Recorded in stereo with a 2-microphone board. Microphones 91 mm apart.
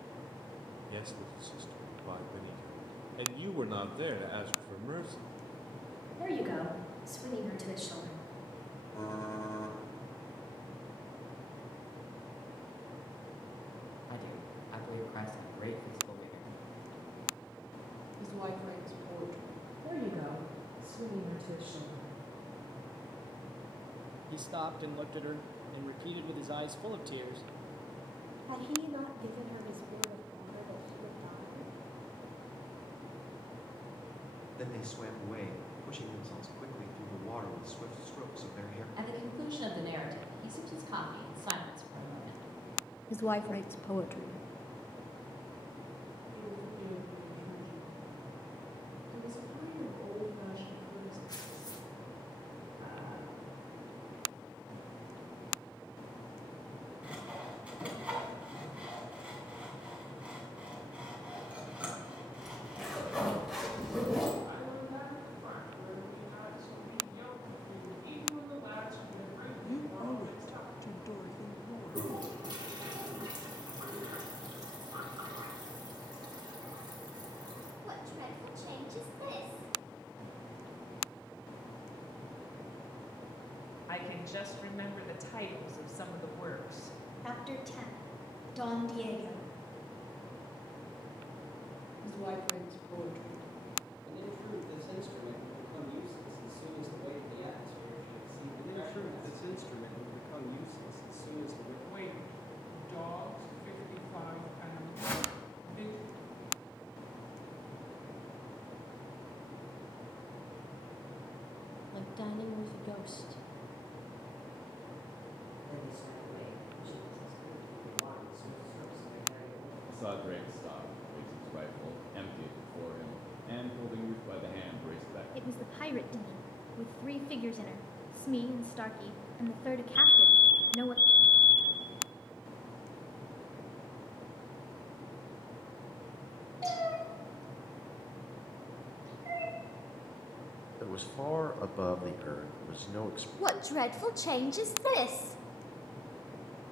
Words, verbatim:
Yes, little sister, replied Benita, and you were not there to ask for mercy. There you go, swinging her to his shoulder. I do. I believe Christ had a great physical vigor. His wife writes poetry. There you go, swinging her to his shoulder. He stopped and looked at her and repeated with his eyes full of tears, had he not given her his word of honor that he would die? Then they swam away, pushing themselves quickly through the water with swift strokes of their hair. At the conclusion of the narrative, he sipped his coffee in silence for a moment. His wife writes poetry. There was a kind of old-fashioned courtesy. I can just remember the titles of some of the works. Chapter ten, Don Diego. His wife writes poetry. And in truth, this instrument will become useless as soon as the weight of the atmosphere should exceed the In truth, this instrument will become useless as soon as the weight. Wait, dogs, fifty-five pounds, big. Like dining with a ghost. Saw Drake stop, raise his rifle, empty it before him, and holding Ruth by the hand, raced back. It was the pirate dinghy, with three figures in her, Smee and Starkey, and the third a captain. No one. It was far above the earth. There was no expression. What dreadful change is this?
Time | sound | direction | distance
0.9 | a man speaking | 60° right (ahead or behind) | 0.8 m
6.2 | a woman speaking | centre (ahead or behind) | 3 m
8.9 | typing on a keyboard | 40° left (ahead or behind) | 1.7 m
14.1 | a man speaking | 50° left (ahead or behind) | 1.3 m
18.2 | a woman speaking | 40° right (ahead or behind) | 2.0 m
19.8 | a woman speaking | 75° right (ahead or behind) | 1.3 m
24.3 | a man speaking | 60° right (ahead or behind) | 0.6 m
28.5 | a woman speaking | 85° right | 1.1 m
34.6 | a man speaking | 10° left (ahead or behind) | 1.5 m
39.0 | a woman speaking | 55° right (ahead or behind) | 2 m
43.1 | a woman speaking | 25° left (ahead or behind) | 0.5 m
46.3 | a woman speaking | 55° right (ahead or behind) | 4.5 m
51.3 | tearing paper | 50° left (ahead or behind) | 1.3 m
52.8 | boiling | 65° right (ahead or behind) | 5.5 m
57.0 | sawing | 15° right (ahead or behind) | 2.5 m
62.4 | a zipper | 5° right (ahead or behind) | 3 m
64.5 | a woman speaking | 50° right (ahead or behind) | 5 m
69.6 | a woman speaking | 35° left (ahead or behind) | 0.7 m
71.9 | a toilet flushing | 50° right (ahead or behind) | 2 m
77.8 | a woman speaking | 40° right (ahead or behind) | 2 m
83.9 | a woman speaking | 35° left (ahead or behind) | 1.6 m
87.2 | a woman speaking | 5° left (ahead or behind) | 2 m
92.0 | a woman speaking | 15° left (ahead or behind) | 2.5 m
94.0 | a man speaking | 80° right | 4 m
98.6 | a man speaking | 30° left (ahead or behind) | 1.5 m
101.8 | a woman speaking | 25° left (ahead or behind) | 3 m
105.0 | a whoosh | 25° left (ahead or behind) | 2.0 m
111.9 | a woman speaking | 60° left (ahead or behind) | 1.0 m
115.7 | a man speaking | 85° right | 4 m
119.9 | a man speaking | 25° right (ahead or behind) | 0.7 m
125.3 | a woman speaking | 15° left (ahead or behind) | 0.7 m
129.9 | a fire alarm | 40° left (ahead or behind) | 1.6 m
136.6 | a cat meowing | 40° right (ahead or behind) | 1.3 m
140.8 | a man speaking | 20° left (ahead or behind) | 0.7 m
143.4 | a woman speaking | 40° left (ahead or behind) | 0.5 m